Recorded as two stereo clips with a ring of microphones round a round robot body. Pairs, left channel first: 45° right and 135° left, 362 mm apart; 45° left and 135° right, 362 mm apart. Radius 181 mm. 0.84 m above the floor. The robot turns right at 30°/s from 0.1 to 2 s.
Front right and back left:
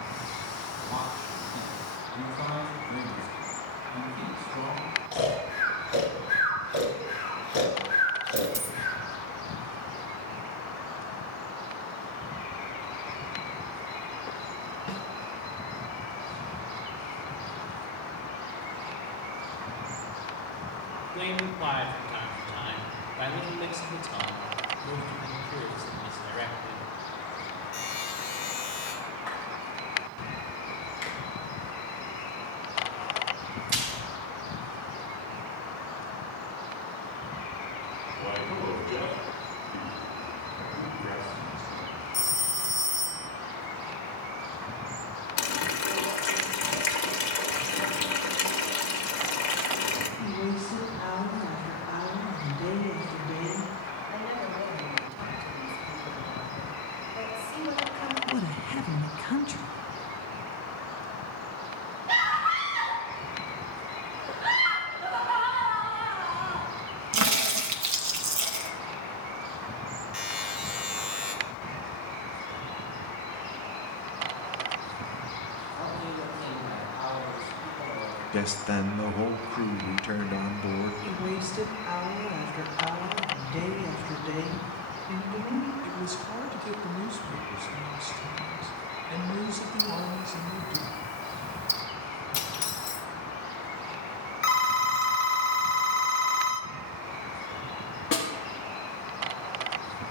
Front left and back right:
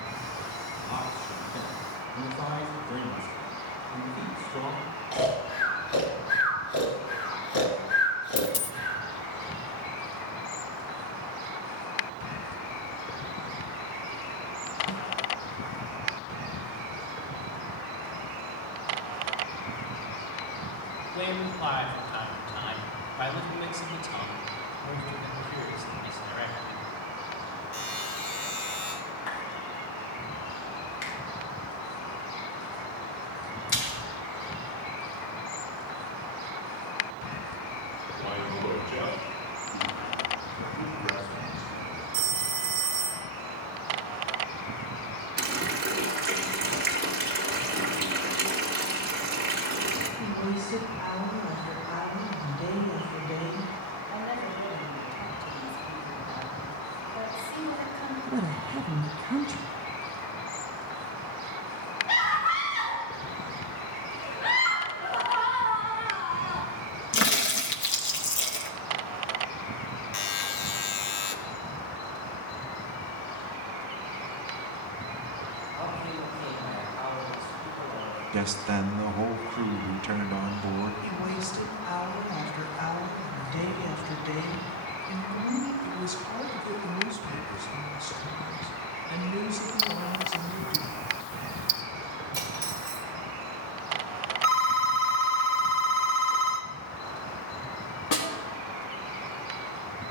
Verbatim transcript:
Blame and quiet from time to time, by little licks of the tongue, moved to be curiously misdirected. Why, hello, Jeff. Wasted hour after hour and day after day. I never really talk to these people about it, but see what comes. What a heavenly country. Just then the whole crew returned on board. It wasted hour after hour, day after day, and for me it was hard to get the newspapers on the streets and news of the armies and the people.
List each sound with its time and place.
0.8 s a man speaking: 60° left, 3 m; by 4.9 s 95° left, 3 m
5.1 s snoring: 5° right, 2 m
8.4 s a dropped coin: 55° left, 0.6 m
14.9 s a snare drum: 15° right, 1.2 m
21.1 s a man speaking: 25° left, 2.5 m
27.7 s a buzzer: 5° left, 3 m
29.3 s a clap: 45° left, 5.5 m
31.0 s a finger snap: 30° left, 3.5 m
33.7 s a splash: 105° left, 2.5 m
38.2 s a man speaking: 35° left, 6.5 m
42.1 s a phone ringing: 130° right, 1.0 m
45.4 s a running tap: 70° right, 0.9 m
50.2 s a woman speaking: 10° left, 2.5 m
54.1 s a woman speaking: 5° left, 4 m
58.3 s a woman speaking: 60° right, 0.5 m
62.1 s a scream: 85° left, 1.1 m
67.1 s a crack: 100° left, 0.7 m
70.1 s a buzzer: 45° left, 0.8 m
75.8 s a man speaking: 25° left, 4.5 m
78.3 s a man speaking: 95° right, 0.9 m
81.0 s a woman speaking: 50° left, 2 m
85.8 s a woman speaking: 105° left, 2.5 m
89.8 s ticking: 140° right, 0.7 m
92.3 s cutlery clinking: 55° right, 1.0 m
94.4 s a phone ringing: 40° right, 0.9 m
98.1 s a snare drum: 15° left, 1.8 m